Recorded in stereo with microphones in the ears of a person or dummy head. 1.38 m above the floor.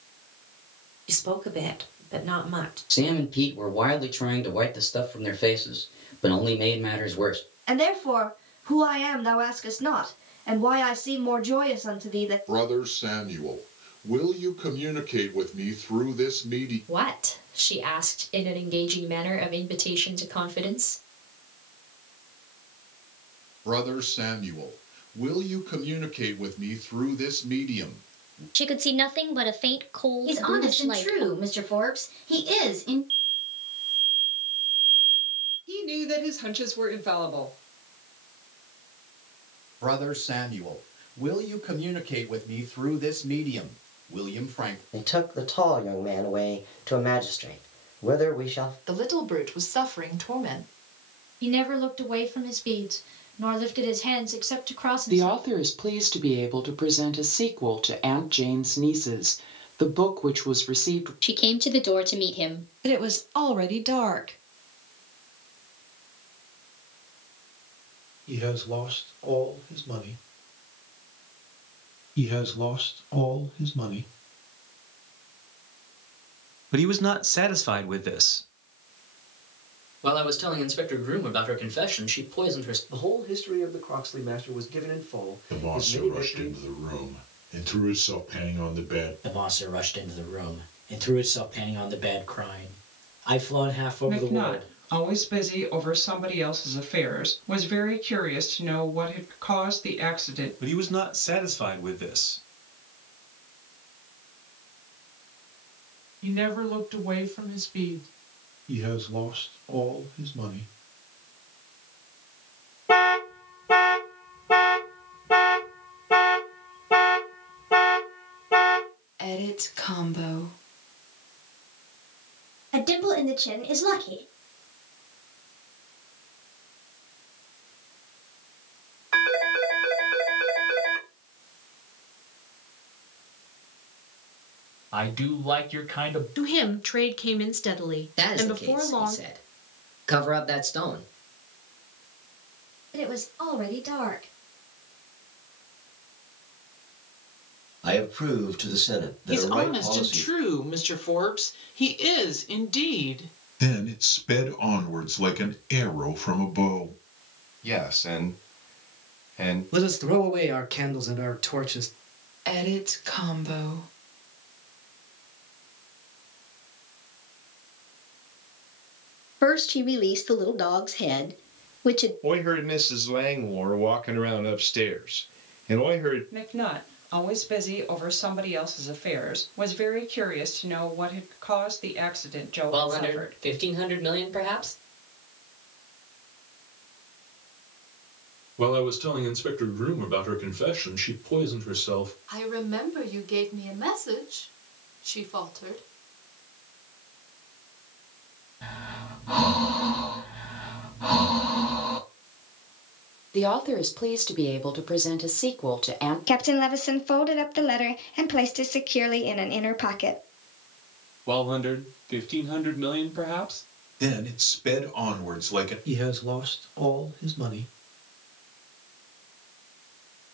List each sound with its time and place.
1.1 s a woman speaking: 45° right (ahead or behind), 0.8 m
2.9 s a man speaking: 25° left (ahead or behind), 0.8 m
7.7 s a woman speaking: 35° right (ahead or behind), 2 m
12.5 s a man speaking: 40° right (ahead or behind), 1.5 m
16.9 s a woman speaking: 50° right (ahead or behind), 0.9 m
23.6 s a man speaking: 50° right (ahead or behind), 1.0 m
28.6 s a woman speaking: 40° right (ahead or behind), 0.6 m
30.2 s a woman speaking: 70° right (ahead or behind), 1.4 m
33.1 s an explosion: 35° right (ahead or behind), 0.5 m
35.7 s a woman speaking: 55° right (ahead or behind), 1.5 m
39.8 s a man speaking: 35° right (ahead or behind), 0.9 m
44.9 s a man speaking: 20° left (ahead or behind), 0.6 m
48.9 s a woman speaking: 70° right (ahead or behind), 1.0 m
51.4 s a woman speaking: 50° right (ahead or behind), 1.3 m
55.1 s a woman speaking: 25° right (ahead or behind), 0.7 m
61.2 s a woman speaking: 35° left (ahead or behind), 0.6 m
62.8 s a woman speaking: 35° right (ahead or behind), 0.7 m
68.3 s a man speaking: 45° right (ahead or behind), 1.7 m
72.2 s a man speaking: 40° left (ahead or behind), 1.0 m
76.7 s a man speaking: 65° right (ahead or behind), 0.6 m
80.0 s a man speaking: 75° right (ahead or behind), 1.7 m
82.9 s a man speaking: 80° right, 1.9 m
85.5 s a man speaking: 90° right, 1.1 m
89.2 s a man speaking: 70° right (ahead or behind), 2 m
94.1 s a woman speaking: 80° right, 2 m
100.6 s a man speaking: 75° right (ahead or behind), 1.5 m
106.2 s a woman speaking: 50° right (ahead or behind), 1.0 m
108.7 s a man speaking: 45° right (ahead or behind), 1.0 m
112.9 s an alarm: 10° left (ahead or behind), 0.7 m
119.2 s a woman speaking: 65° left (ahead or behind), 0.9 m
122.7 s a woman speaking: 75° right (ahead or behind), 1.0 m
129.1 s a phone ringing: 70° right (ahead or behind), 2 m
134.9 s a man speaking: 15° right (ahead or behind), 1.3 m
136.4 s a woman speaking: 60° left (ahead or behind), 0.6 m
138.2 s a man speaking: 45° right (ahead or behind), 1.0 m
142.9 s a woman speaking: 25° right (ahead or behind), 1.3 m
147.8 s a man speaking: 40° right (ahead or behind), 2 m
149.3 s a woman speaking: 30° left (ahead or behind), 0.8 m
153.6 s a man speaking: 60° left (ahead or behind), 1.0 m
157.6 s a man speaking: 10° left (ahead or behind), 0.9 m
159.7 s a man speaking: 60° right (ahead or behind), 0.9 m
162.4 s a woman speaking: 60° right (ahead or behind), 1.1 m
169.4 s a woman speaking: 55° left (ahead or behind), 0.5 m
172.2 s a man speaking: 55° right (ahead or behind), 0.5 m
176.3 s a woman speaking: 65° right (ahead or behind), 1.1 m
182.7 s a man speaking: 45° right (ahead or behind), 1.8 m
188.6 s a man speaking: 75° right (ahead or behind), 1.3 m
192.3 s a woman speaking: 90° right, 1.1 m
198.6 s breathing: centre (ahead or behind), 1.1 m
203.3 s a woman speaking: 5° left (ahead or behind), 0.7 m
206.3 s a woman speaking: 50° left (ahead or behind), 0.5 m
211.3 s a man speaking: 30° right (ahead or behind), 1.6 m
214.0 s a man speaking: 45° right (ahead or behind), 1.5 m
215.8 s a man speaking: 65° right (ahead or behind), 1.2 m